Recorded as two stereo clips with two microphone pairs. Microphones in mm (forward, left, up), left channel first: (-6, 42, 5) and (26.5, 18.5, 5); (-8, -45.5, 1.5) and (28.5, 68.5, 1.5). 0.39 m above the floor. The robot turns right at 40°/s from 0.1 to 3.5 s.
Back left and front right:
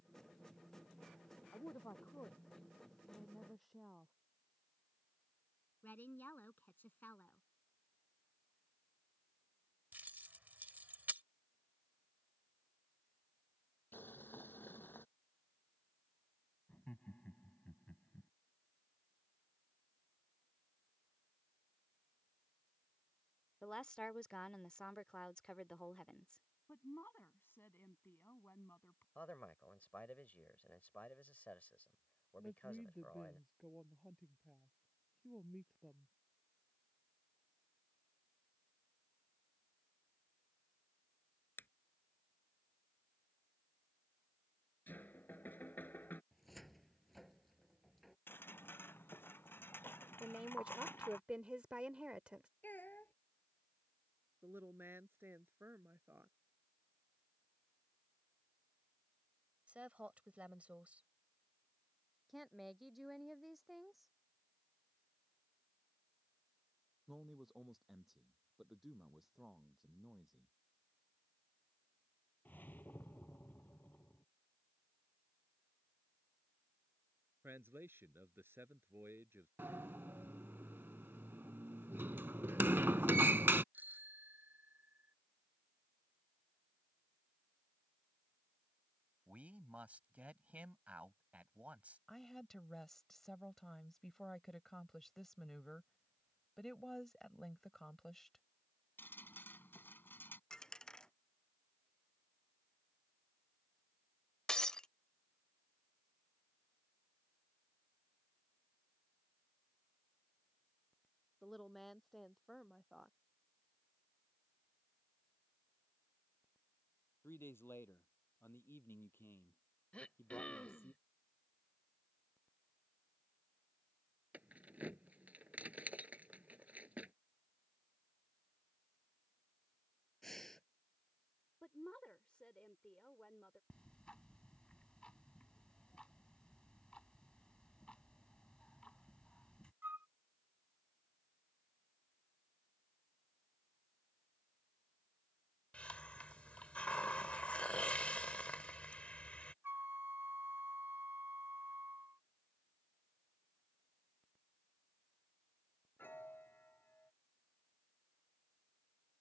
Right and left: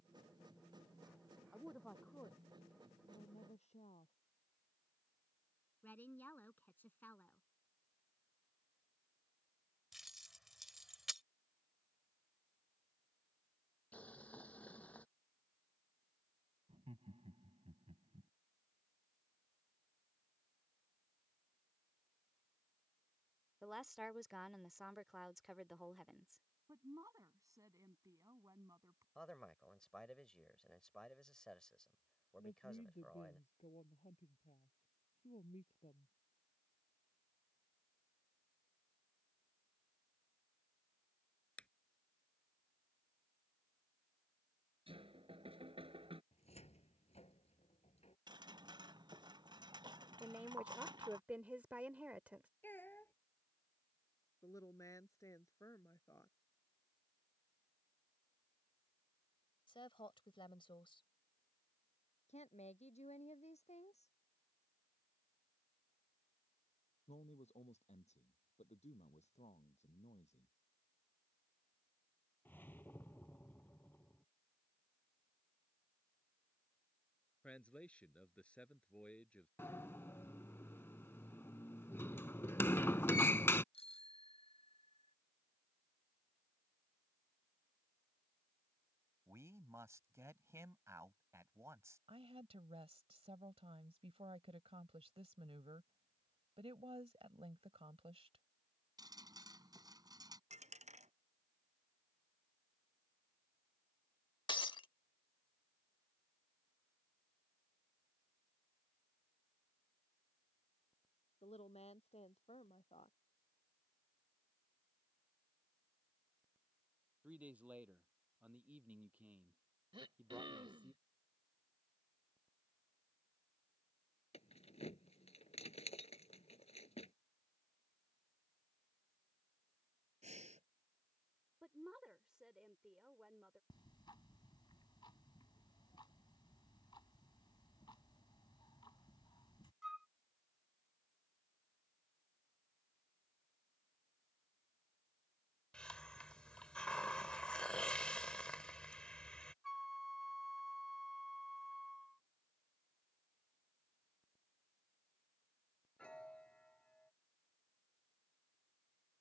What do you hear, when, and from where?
1.5 s a woman speaking: 155° left; by 4.1 s 125° right
5.8 s a woman speaking: 175° left
9.9 s keys jangling: 15° right
13.9 s boiling: 175° left
16.7 s laughter: 90° left
23.6 s a woman speaking: 155° left
26.7 s a woman speaking: 130° left
29.1 s a man speaking: 170° left
32.4 s a woman speaking: 125° right
41.6 s a finger snap: 170° left
44.9 s knocking: 110° left
46.3 s a cupboard door: 130° right
48.3 s dripping: 120° left
50.2 s a woman speaking: 5° left
52.6 s a child speaking: straight behind
54.4 s a woman speaking: 45° right
59.7 s a woman speaking: 80° right
62.3 s a woman speaking: 125° right
67.1 s a man speaking: 120° right
72.5 s a whoosh: straight behind
77.4 s a man speaking: 30° right
79.6 s a sliding door: 40° right
83.7 s a bicycle bell: 75° right
89.3 s a man speaking: 10° left
92.1 s a woman speaking: 65° left
99.0 s dripping: 125° left
100.5 s a dropped coin: 70° left
104.5 s breaking glass: 150° right
111.4 s a woman speaking: 130° right
117.2 s a man speaking: 150° left
119.9 s throat clearing: 95° left
124.3 s keys jangling: 85° right
130.2 s breathing: 65° left
131.6 s a woman speaking: 145° left
133.7 s ticking: 155° right
139.8 s a flute: 15° right
145.7 s a hiss: 175° left
149.6 s a flute: 20° right
156.0 s a piano: 170° left